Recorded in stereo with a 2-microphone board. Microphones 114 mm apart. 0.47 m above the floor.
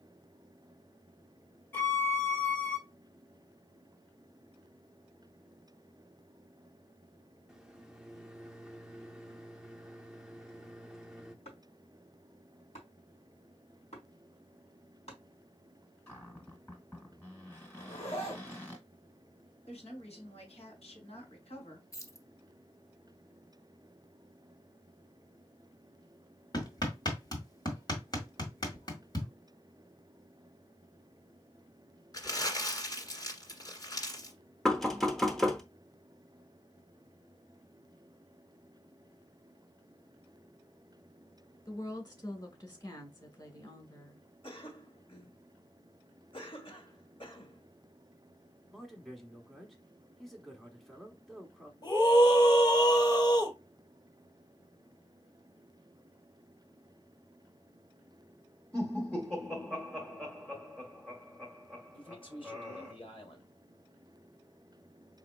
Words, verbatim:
There's no reason why cats should not recover. The world still looked askance at Lady Alder. Martin bears you no grudge. He's a good-hearted fellow, though Croft... Oh! He thinks we should leave the island.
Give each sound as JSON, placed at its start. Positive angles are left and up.
{"t": 1.7, "sound": "a violin", "side_deg": 15, "distance_m": 1.6}
{"t": 7.5, "sound": "a microwave", "side_deg": -5, "distance_m": 0.6}
{"t": 11.4, "sound": "chopping", "side_deg": 70, "distance_m": 3.5}
{"t": 16.1, "sound": "a cupboard door", "side_deg": 20, "distance_m": 1.9}
{"t": 17.8, "sound": "a zipper", "side_deg": 65, "distance_m": 3.0}
{"t": 19.7, "sound": "a woman speaking", "side_deg": 70, "distance_m": 3.5}
{"t": 21.9, "sound": "keys jangling", "side_deg": 30, "distance_m": 0.7}
{"t": 26.5, "sound": "hammering", "side_deg": 40, "distance_m": 1.6}
{"t": 32.1, "sound": "crumpling", "side_deg": 35, "distance_m": 1.7}
{"t": 34.6, "sound": "knocking", "side_deg": 5, "distance_m": 0.9}
{"t": 41.6, "sound": "a woman speaking", "side_deg": 40, "distance_m": 2.0}
{"t": 44.4, "sound": "a cough", "side_deg": 55, "distance_m": 1.4}
{"t": 48.7, "sound": "a man speaking", "side_deg": 5, "distance_m": 1.3}
{"t": 51.8, "sound": "a scream", "side_deg": 40, "distance_m": 2.0}
{"t": 58.7, "sound": "laughter", "side_deg": 10, "distance_m": 1.4}
{"t": 61.9, "sound": "a man speaking", "side_deg": 55, "distance_m": 1.8}